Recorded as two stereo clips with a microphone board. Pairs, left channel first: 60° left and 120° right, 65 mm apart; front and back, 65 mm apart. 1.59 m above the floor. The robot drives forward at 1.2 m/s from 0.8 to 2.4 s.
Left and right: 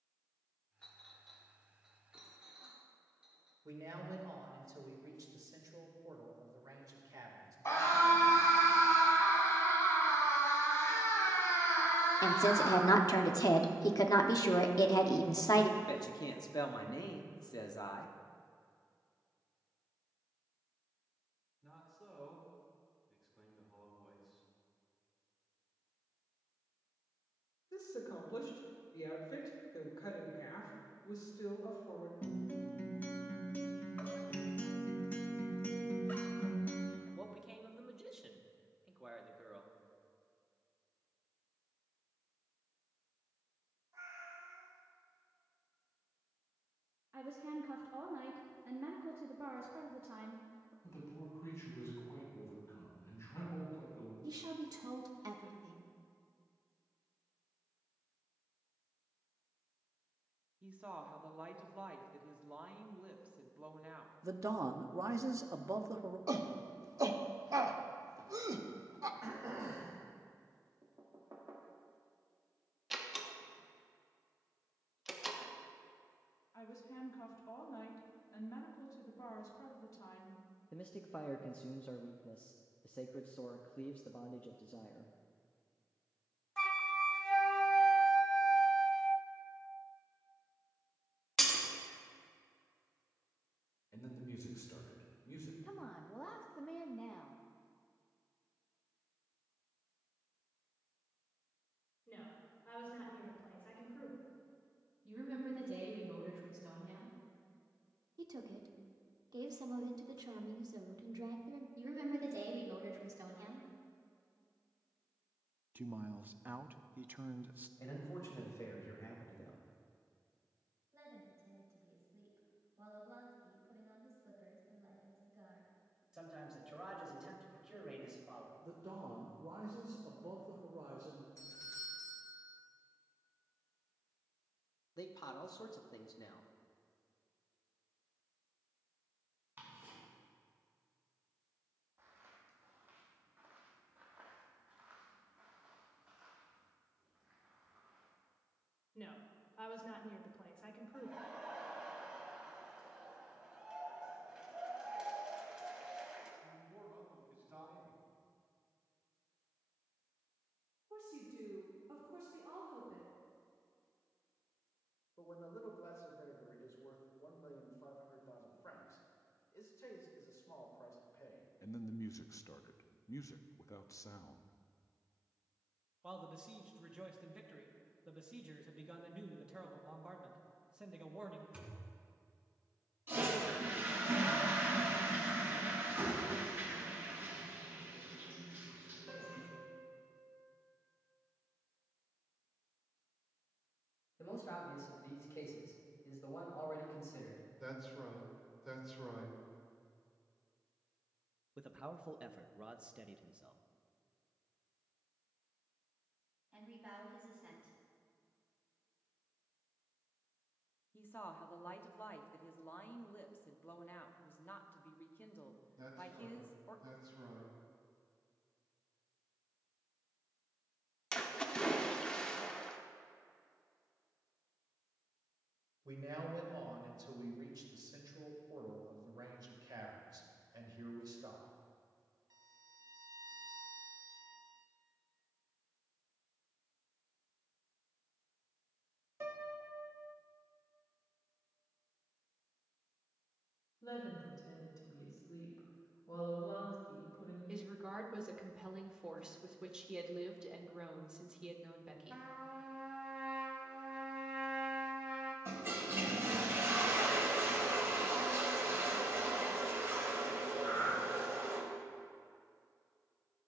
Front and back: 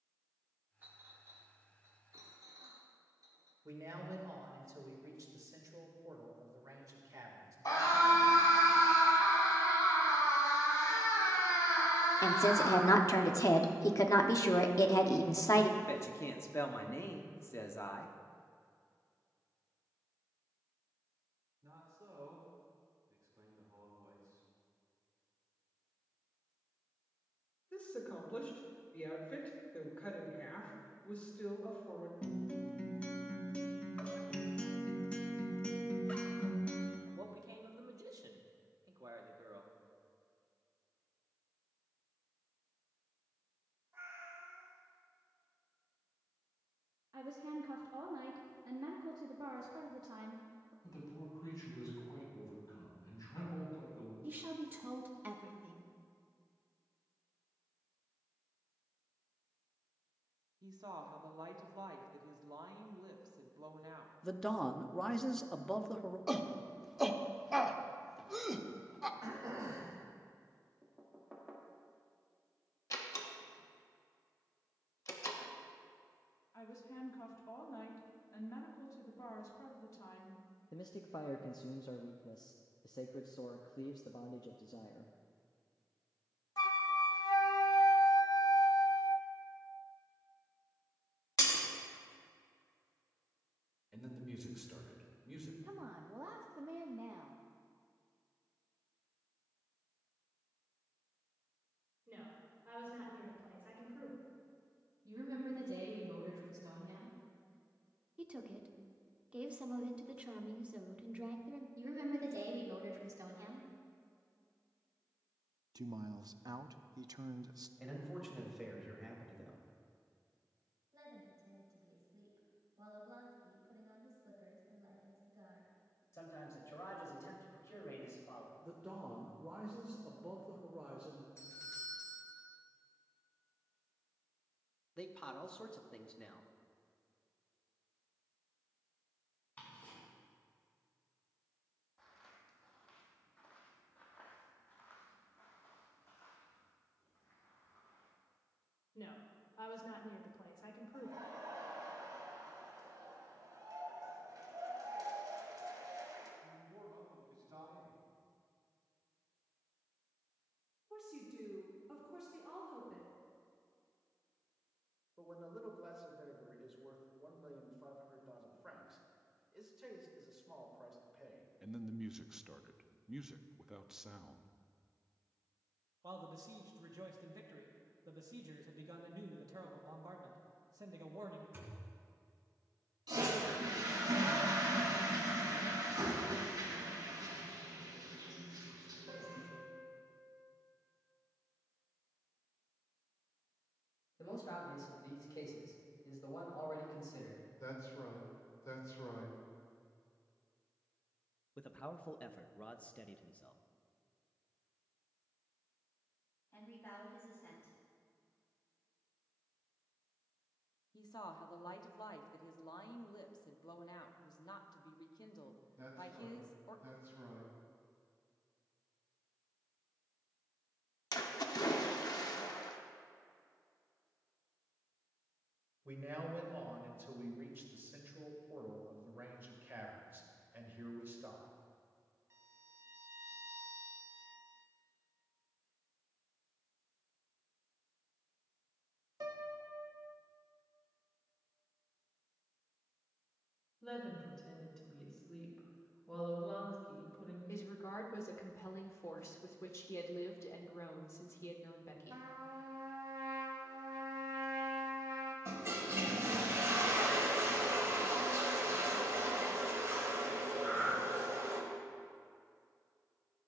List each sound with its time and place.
0.8 s a clink: 130° left, 1.2 m; by 3.5 s 165° left, 2.5 m
3.6 s a man speaking: 145° right, 2 m
7.7 s a scream: 20° left, 4.5 m
12.2 s a woman speaking: 35° left, 0.9 m
15.8 s a man speaking: 50° left, 0.9 m
21.6 s a man speaking: 155° left, 2.5 m
27.7 s a woman speaking: 70° left, 2 m
32.2 s a guitar: 50° left, 1.2 m
37.1 s a man speaking: 155° left, 1.2 m
43.9 s a cat meowing: 130° right, 3 m
47.1 s a woman speaking: 170° right, 1.0 m
50.8 s a man speaking: 20° left, 5 m
54.2 s a woman speaking: 120° right, 1.3 m
60.6 s a woman speaking: 170° left, 1.1 m
64.2 s a man speaking: 80° right, 0.7 m
66.3 s a shout: 95° right, 1.0 m
69.2 s throat clearing: 155° right, 3 m
70.8 s knocking: 100° right, 1.8 m
72.9 s a door slam: 35° right, 1.2 m
76.5 s a woman speaking: 30° left, 1.7 m
80.7 s a man speaking: 5° right, 0.5 m
86.6 s a flute: 20° right, 0.6 m
91.4 s breaking glass: 25° right, 1.7 m
93.9 s a man speaking: 95° left, 2 m
95.6 s a woman speaking: 135° left, 0.7 m
102.1 s a woman speaking: 120° left, 3.5 m
105.0 s a woman speaking: straight behind, 3.5 m
108.2 s a woman speaking: 110° right, 1.1 m
111.8 s a woman speaking: 150° right, 2 m
115.8 s a man speaking: straight behind, 0.5 m
117.8 s a man speaking: 95° left, 3 m
120.9 s a woman speaking: 165° right, 4.5 m
126.1 s a man speaking: 40° right, 3 m
128.6 s a man speaking: 110° right, 1.4 m
131.4 s a doorbell: 40° left, 2 m
135.0 s a man speaking: 75° left, 0.9 m
139.6 s ticking: 65° right, 5 m
142.0 s footsteps: 80° right, 3 m; by 148.1 s 40° right, 4.5 m
148.9 s a woman speaking: 15° right, 1.4 m
150.9 s laughter: 160° left, 3.5 m
156.4 s a man speaking: straight behind, 4 m
160.9 s a woman speaking: 95° right, 1.7 m
165.2 s a man speaking: 95° left, 2 m
171.6 s a man speaking: 100° left, 0.6 m
176.0 s a man speaking: 165° left, 1.2 m
181.5 s a thud: 175° right, 1.8 m
183.1 s a toilet flushing: 175° right, 3.5 m
189.1 s a piano: 155° left, 3 m
194.2 s a man speaking: 20° left, 3 m
197.6 s a man speaking: 35° right, 2.5 m
201.6 s a man speaking: 60° right, 0.6 m
206.5 s a woman speaking: 50° right, 3.5 m
210.9 s a woman speaking: straight ahead, 0.9 m
215.8 s a man speaking: 125° right, 3 m
221.1 s a splash: 15° right, 0.9 m
225.8 s a man speaking: 120° right, 2.0 m
232.3 s a violin: 135° right, 0.7 m
239.2 s a piano: 165° right, 1.2 m
243.8 s a woman speaking: 80° left, 4.5 m
247.5 s a woman speaking: 45° right, 1.4 m
252.1 s a trumpet: 165° left, 1.4 m
255.4 s a toilet flushing: 155° right, 2 m
260.6 s breathing: 70° left, 2.0 m